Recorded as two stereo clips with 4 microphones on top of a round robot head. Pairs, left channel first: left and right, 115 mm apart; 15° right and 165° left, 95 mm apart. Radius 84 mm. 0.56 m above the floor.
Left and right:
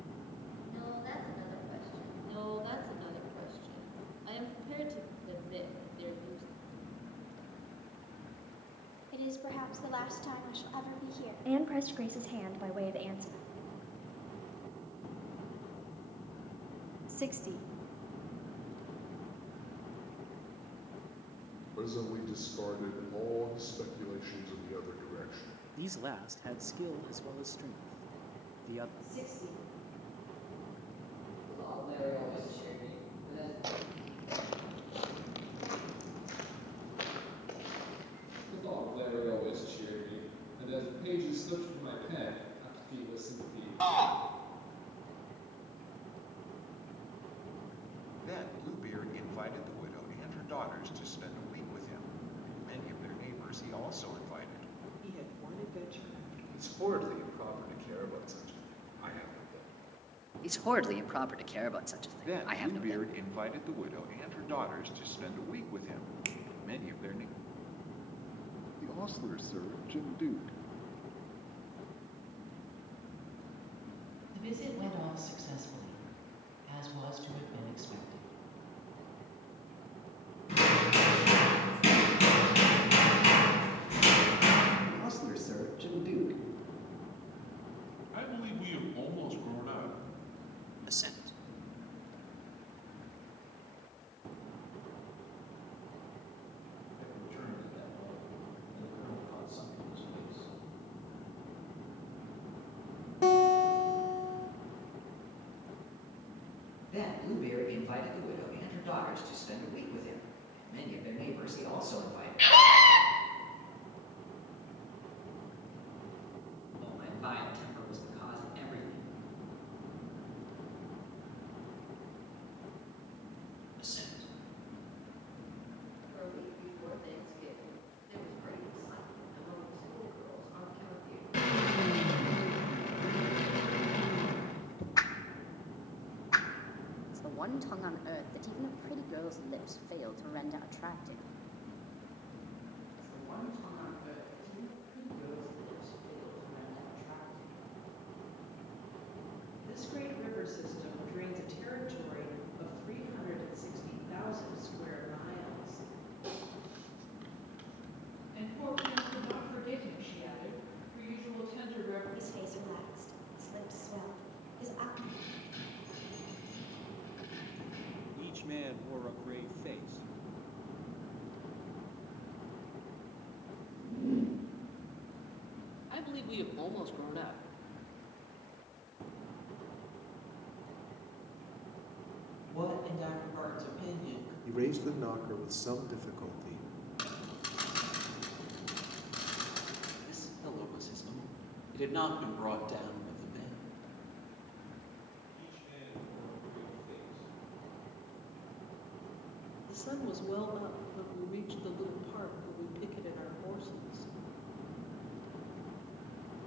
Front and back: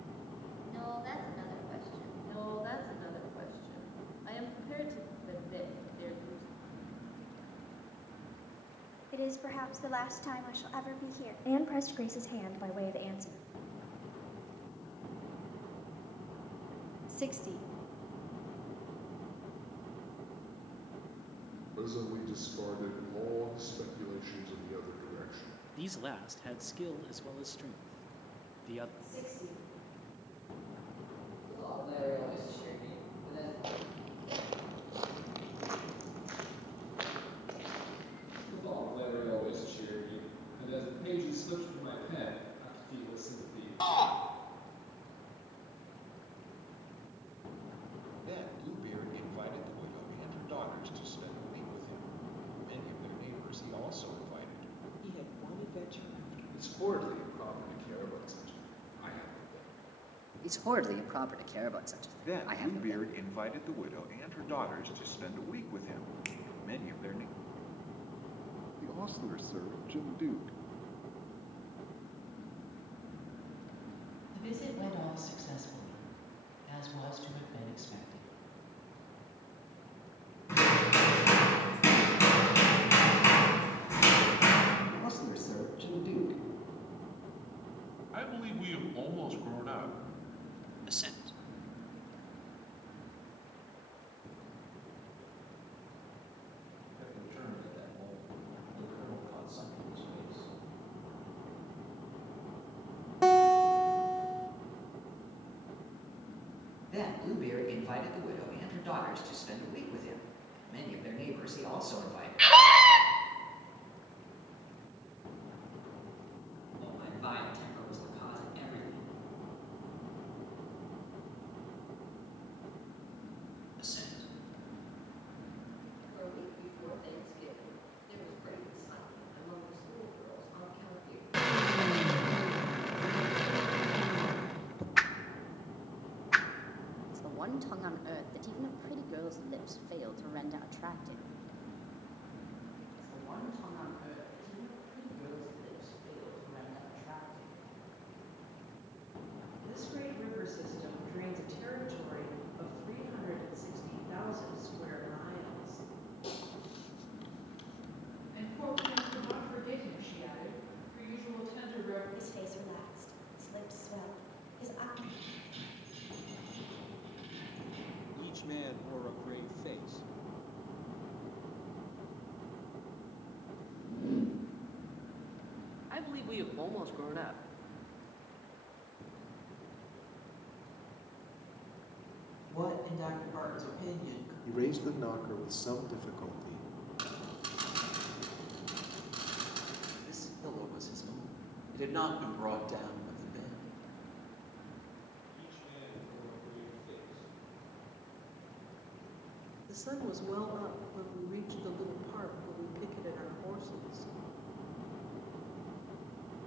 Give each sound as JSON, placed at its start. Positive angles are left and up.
{"t": 0.7, "sound": "a woman speaking", "azimuth_deg": 80, "distance_m": 5.0}
{"t": 2.2, "sound": "a woman speaking", "azimuth_deg": -65, "distance_m": 1.6}
{"t": 9.1, "sound": "a woman speaking", "azimuth_deg": 45, "distance_m": 1.2}
{"t": 11.4, "sound": "a woman speaking", "azimuth_deg": -30, "distance_m": 1.0}
{"t": 17.1, "sound": "a woman speaking", "azimuth_deg": -135, "distance_m": 0.7}
{"t": 21.8, "sound": "a man speaking", "azimuth_deg": 135, "distance_m": 2.0}
{"t": 25.8, "sound": "a man speaking", "azimuth_deg": -105, "distance_m": 0.6}
{"t": 29.0, "sound": "a woman speaking", "azimuth_deg": 50, "distance_m": 7.5}
{"t": 31.5, "sound": "a man speaking", "azimuth_deg": 20, "distance_m": 7.0}
{"t": 33.6, "sound": "footsteps", "azimuth_deg": -140, "distance_m": 0.8}
{"t": 38.5, "sound": "a man speaking", "azimuth_deg": -40, "distance_m": 6.0}
{"t": 43.8, "sound": "a shout", "azimuth_deg": 10, "distance_m": 2.0}
{"t": 48.2, "sound": "a man speaking", "azimuth_deg": 155, "distance_m": 2.0}
{"t": 55.0, "sound": "a woman speaking", "azimuth_deg": -10, "distance_m": 1.5}
{"t": 56.5, "sound": "a man speaking", "azimuth_deg": -25, "distance_m": 2.0}
{"t": 60.4, "sound": "a man speaking", "azimuth_deg": 175, "distance_m": 0.7}
{"t": 62.2, "sound": "a man speaking", "azimuth_deg": -35, "distance_m": 1.0}
{"t": 66.2, "sound": "a finger snap", "azimuth_deg": -95, "distance_m": 0.6}
{"t": 68.8, "sound": "a man speaking", "azimuth_deg": 135, "distance_m": 0.8}
{"t": 74.3, "sound": "a woman speaking", "azimuth_deg": -40, "distance_m": 3.0}
{"t": 80.5, "sound": "hammering", "azimuth_deg": 45, "distance_m": 5.5}
{"t": 84.9, "sound": "a man speaking", "azimuth_deg": 5, "distance_m": 3.5}
{"t": 88.1, "sound": "a man speaking", "azimuth_deg": 85, "distance_m": 3.0}
{"t": 90.9, "sound": "a man speaking", "azimuth_deg": -120, "distance_m": 0.7}
{"t": 97.0, "sound": "a man speaking", "azimuth_deg": 105, "distance_m": 4.0}
{"t": 103.2, "sound": "a guitar", "azimuth_deg": 80, "distance_m": 1.1}
{"t": 106.9, "sound": "a man speaking", "azimuth_deg": 75, "distance_m": 4.5}
{"t": 112.4, "sound": "a scream", "azimuth_deg": 85, "distance_m": 2.5}
{"t": 116.8, "sound": "a man speaking", "azimuth_deg": -10, "distance_m": 6.0}
{"t": 123.8, "sound": "a man speaking", "azimuth_deg": 30, "distance_m": 6.5}
{"t": 126.1, "sound": "a woman speaking", "azimuth_deg": 15, "distance_m": 7.5}
{"t": 131.3, "sound": "a drill", "azimuth_deg": 80, "distance_m": 1.3}
{"t": 135.0, "sound": "a whoosh", "azimuth_deg": 75, "distance_m": 1.0}
{"t": 137.1, "sound": "a woman speaking", "azimuth_deg": 140, "distance_m": 0.9}
{"t": 142.9, "sound": "a woman speaking", "azimuth_deg": 75, "distance_m": 4.5}
{"t": 149.7, "sound": "a woman speaking", "azimuth_deg": 100, "distance_m": 7.0}
{"t": 156.2, "sound": "typing on a keyboard", "azimuth_deg": -15, "distance_m": 1.0}
{"t": 158.3, "sound": "a woman speaking", "azimuth_deg": 40, "distance_m": 5.5}
{"t": 162.2, "sound": "a woman speaking", "azimuth_deg": -40, "distance_m": 3.0}
{"t": 165.0, "sound": "keys jangling", "azimuth_deg": 150, "distance_m": 3.5}
{"t": 168.2, "sound": "a man speaking", "azimuth_deg": -30, "distance_m": 0.7}
{"t": 173.6, "sound": "a whoosh", "azimuth_deg": 25, "distance_m": 2.0}
{"t": 175.9, "sound": "a man speaking", "azimuth_deg": 105, "distance_m": 1.5}
{"t": 182.5, "sound": "a woman speaking", "azimuth_deg": 40, "distance_m": 5.0}
{"t": 184.4, "sound": "a man speaking", "azimuth_deg": -30, "distance_m": 1.4}
{"t": 187.0, "sound": "a dropped coin", "azimuth_deg": 135, "distance_m": 2.5}
{"t": 190.1, "sound": "a woman speaking", "azimuth_deg": 115, "distance_m": 2.5}
{"t": 195.3, "sound": "a man speaking", "azimuth_deg": 20, "distance_m": 9.0}
{"t": 199.7, "sound": "a woman speaking", "azimuth_deg": 115, "distance_m": 1.8}